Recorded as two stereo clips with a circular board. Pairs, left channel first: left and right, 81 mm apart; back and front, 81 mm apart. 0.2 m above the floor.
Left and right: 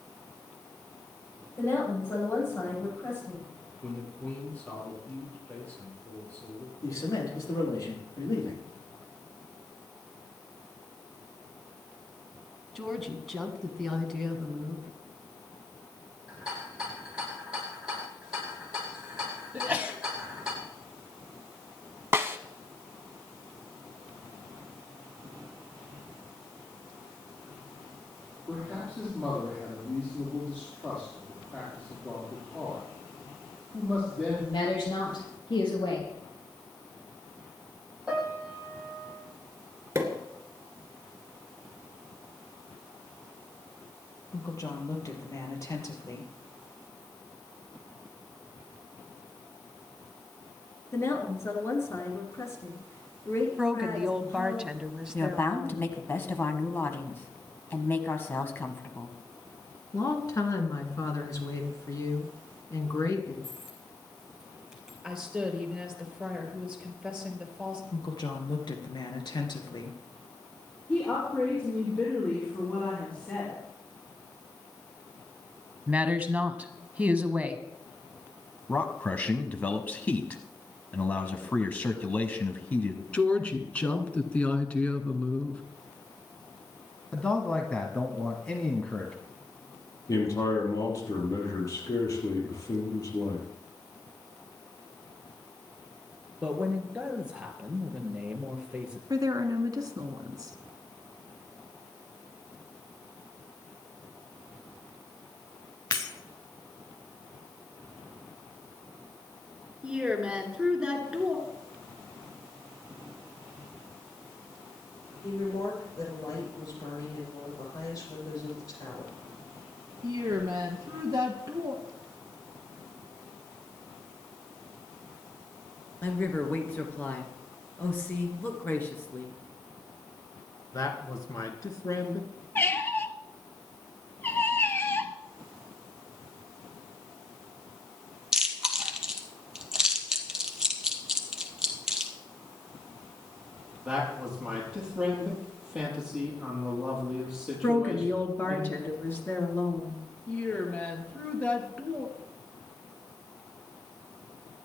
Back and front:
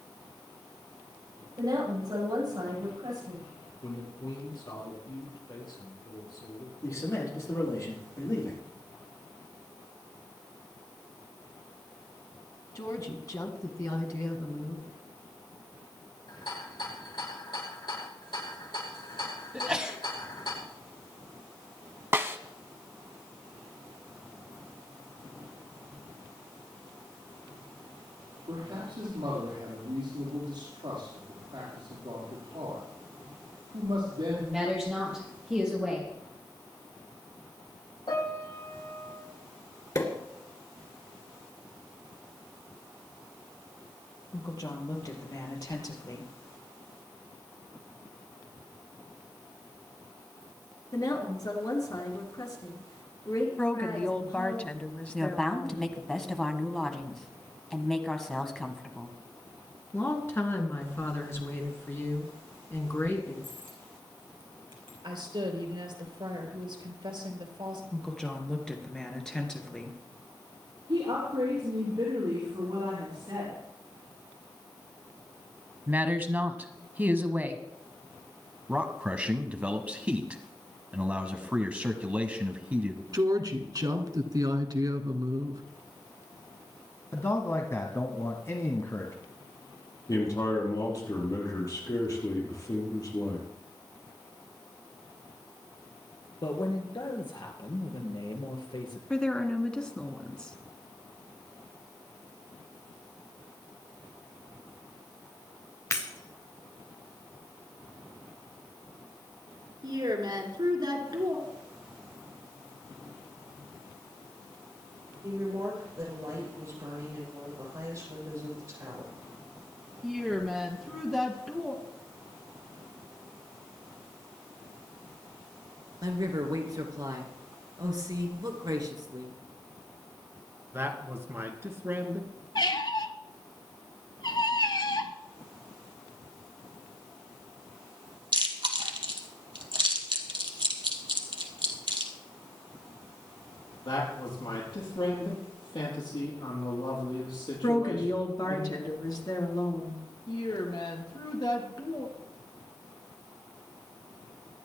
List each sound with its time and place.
1.6 s a woman speaking: 35° left, 9.5 m
3.8 s a man speaking: 160° left, 5 m
6.8 s a man speaking: 130° left, 5.5 m
12.8 s a woman speaking: straight behind, 1.9 m
16.3 s a rattle: 170° right, 8 m
19.5 s a sneeze: 60° right, 1.4 m
22.1 s a snare drum: 50° right, 0.8 m
28.5 s a man speaking: 15° left, 6.5 m
34.5 s a woman speaking: 80° left, 5 m
38.1 s a piano: 175° right, 7 m
40.0 s a pop: 140° right, 3 m
44.3 s a woman speaking: 140° left, 4 m
50.9 s a woman speaking: 140° left, 4 m
53.6 s a woman speaking: 145° right, 1.0 m
55.1 s a woman speaking: 100° left, 1.6 m
59.9 s a woman speaking: 125° left, 3 m
63.4 s a dropped coin: 5° right, 4.5 m
65.0 s a woman speaking: 5° right, 4 m
67.9 s a woman speaking: 95° left, 3 m
70.9 s a woman speaking: 20° left, 6 m
75.9 s a woman speaking: 40° right, 1.2 m
78.7 s a man speaking: 50° left, 1.1 m
83.1 s a woman speaking: 20° left, 1.7 m
87.1 s a man speaking: 160° left, 1.4 m
90.1 s a man speaking: 135° left, 5.5 m
96.4 s a man speaking: 165° right, 3 m
99.1 s a woman speaking: 105° right, 1.7 m
105.9 s breaking glass: 125° left, 3 m
109.8 s a woman speaking: 15° right, 3 m
115.2 s a woman speaking: 50° left, 8 m
120.0 s a woman speaking: 100° right, 1.4 m
126.0 s a man speaking: 25° left, 3 m
130.7 s a man speaking: 55° left, 2.5 m
132.6 s a squeak: 155° left, 0.7 m
138.3 s chewing: 10° right, 1.9 m
143.8 s a man speaking: 170° right, 5.5 m
147.6 s a woman speaking: 150° left, 3.5 m
150.3 s a woman speaking: 160° left, 3.5 m